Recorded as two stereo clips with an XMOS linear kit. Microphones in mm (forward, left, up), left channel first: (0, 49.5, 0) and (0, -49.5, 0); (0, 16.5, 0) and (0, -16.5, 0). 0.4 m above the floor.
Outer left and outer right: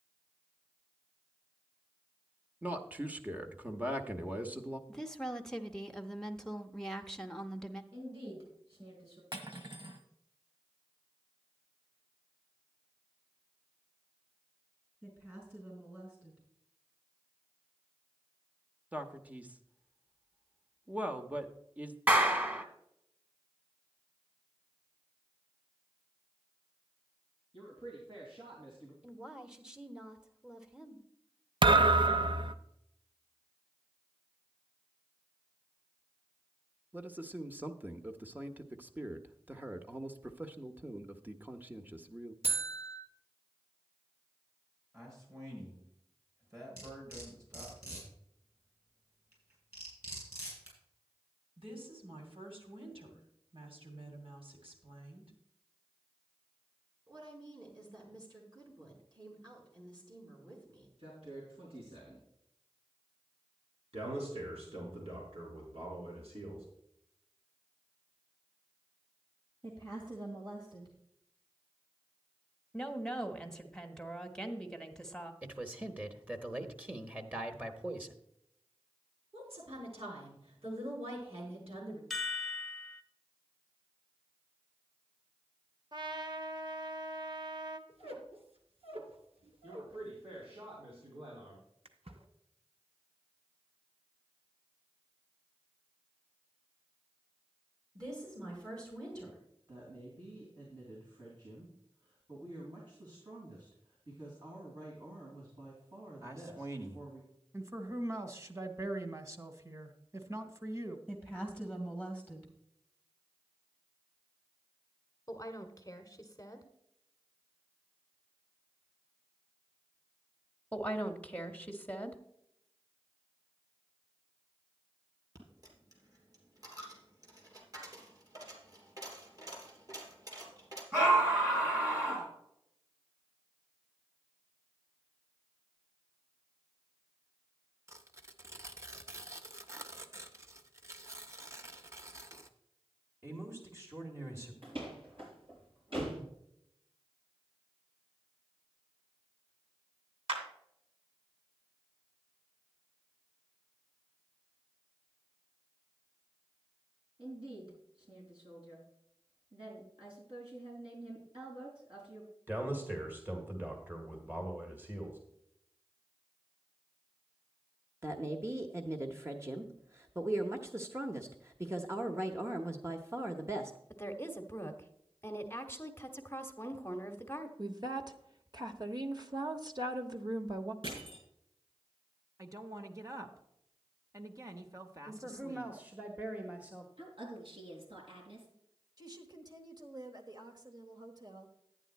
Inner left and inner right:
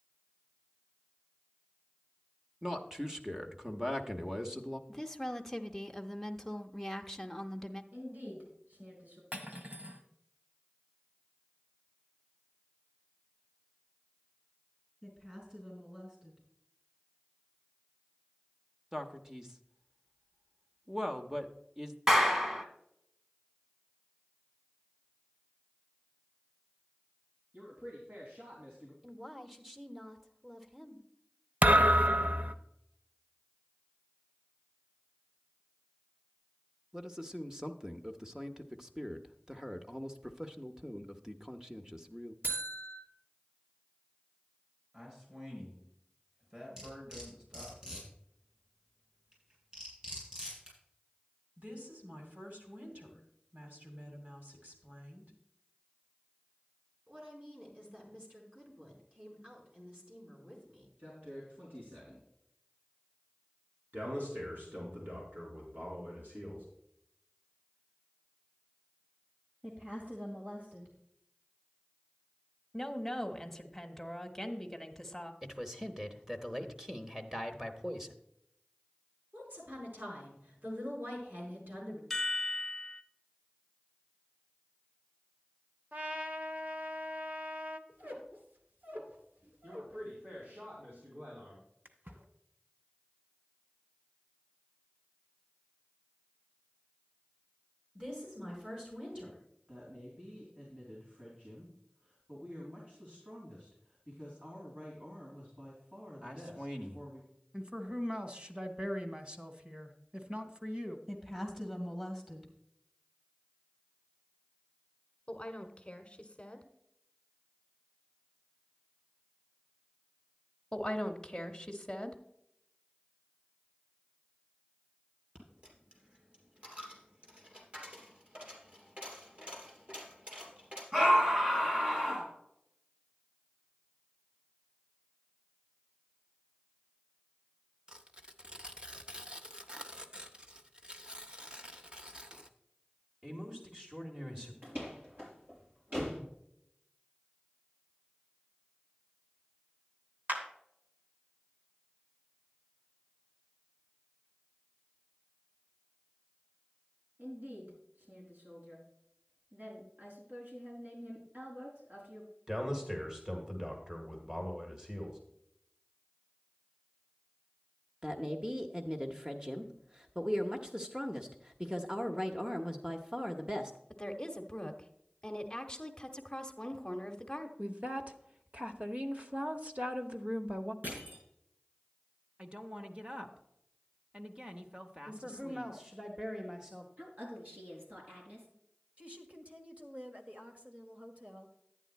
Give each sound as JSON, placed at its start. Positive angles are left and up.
{"t": 2.6, "sound": "a man speaking", "side_deg": -15, "distance_m": 0.9}
{"t": 4.9, "sound": "a woman speaking", "side_deg": 5, "distance_m": 0.9}
{"t": 7.9, "sound": "a woman speaking", "side_deg": -75, "distance_m": 5.0}
{"t": 9.3, "sound": "cutlery clinking", "side_deg": -50, "distance_m": 1.6}
{"t": 15.0, "sound": "a woman speaking", "side_deg": -20, "distance_m": 5.0}
{"t": 18.9, "sound": "a man speaking", "side_deg": -15, "distance_m": 0.8}
{"t": 22.1, "sound": "a clap", "side_deg": -15, "distance_m": 1.1}
{"t": 27.5, "sound": "a man speaking", "side_deg": -60, "distance_m": 3.0}
{"t": 29.0, "sound": "a woman speaking", "side_deg": -10, "distance_m": 1.3}
{"t": 31.6, "sound": "a thud", "side_deg": -55, "distance_m": 0.5}
{"t": 36.9, "sound": "a man speaking", "side_deg": -20, "distance_m": 0.8}
{"t": 42.4, "sound": "a buzzer", "side_deg": -90, "distance_m": 2.5}
{"t": 44.9, "sound": "a man speaking", "side_deg": -35, "distance_m": 6.5}
{"t": 46.8, "sound": "cutlery clinking", "side_deg": -25, "distance_m": 7.5}
{"t": 51.6, "sound": "a woman speaking", "side_deg": -65, "distance_m": 3.0}
{"t": 57.1, "sound": "a woman speaking", "side_deg": -45, "distance_m": 5.0}
{"t": 61.0, "sound": "a man speaking", "side_deg": -70, "distance_m": 4.5}
{"t": 63.9, "sound": "a man speaking", "side_deg": -75, "distance_m": 5.0}
{"t": 69.6, "sound": "a woman speaking", "side_deg": -50, "distance_m": 2.0}
{"t": 72.7, "sound": "a woman speaking", "side_deg": 5, "distance_m": 1.3}
{"t": 75.4, "sound": "a man speaking", "side_deg": -15, "distance_m": 1.1}
{"t": 79.3, "sound": "a woman speaking", "side_deg": -80, "distance_m": 6.0}
{"t": 82.1, "sound": "a chime", "side_deg": 0, "distance_m": 0.9}
{"t": 85.9, "sound": "a trumpet", "side_deg": -50, "distance_m": 1.0}
{"t": 87.9, "sound": "a squeak", "side_deg": -80, "distance_m": 2.0}
{"t": 89.6, "sound": "a man speaking", "side_deg": -75, "distance_m": 3.5}
{"t": 91.8, "sound": "a splash", "side_deg": -75, "distance_m": 1.3}
{"t": 98.0, "sound": "a woman speaking", "side_deg": -40, "distance_m": 5.0}
{"t": 99.7, "sound": "a woman speaking", "side_deg": -50, "distance_m": 3.0}
{"t": 106.2, "sound": "a man speaking", "side_deg": -30, "distance_m": 1.3}
{"t": 107.5, "sound": "a man speaking", "side_deg": -30, "distance_m": 1.3}
{"t": 111.1, "sound": "a woman speaking", "side_deg": -20, "distance_m": 2.5}
{"t": 115.3, "sound": "a woman speaking", "side_deg": 30, "distance_m": 1.3}
{"t": 120.7, "sound": "a woman speaking", "side_deg": 10, "distance_m": 0.9}
{"t": 125.3, "sound": "a dropped coin", "side_deg": -35, "distance_m": 3.0}
{"t": 130.9, "sound": "a scream", "side_deg": -30, "distance_m": 6.5}
{"t": 137.9, "sound": "tearing paper", "side_deg": -30, "distance_m": 0.8}
{"t": 143.2, "sound": "a man speaking", "side_deg": -30, "distance_m": 1.9}
{"t": 144.6, "sound": "a door slam", "side_deg": -65, "distance_m": 6.0}
{"t": 150.3, "sound": "a clap", "side_deg": -65, "distance_m": 2.5}
{"t": 157.2, "sound": "a woman speaking", "side_deg": -65, "distance_m": 5.0}
{"t": 162.5, "sound": "a man speaking", "side_deg": -20, "distance_m": 2.0}
{"t": 168.0, "sound": "a woman speaking", "side_deg": -30, "distance_m": 0.8}
{"t": 173.9, "sound": "a woman speaking", "side_deg": 20, "distance_m": 1.1}
{"t": 177.6, "sound": "a woman speaking", "side_deg": -45, "distance_m": 1.0}
{"t": 180.8, "sound": "crushing", "side_deg": -60, "distance_m": 6.0}
{"t": 182.4, "sound": "a woman speaking", "side_deg": -35, "distance_m": 1.0}
{"t": 185.1, "sound": "a man speaking", "side_deg": -15, "distance_m": 1.1}
{"t": 187.0, "sound": "a woman speaking", "side_deg": -60, "distance_m": 4.5}
{"t": 189.0, "sound": "a woman speaking", "side_deg": -45, "distance_m": 1.6}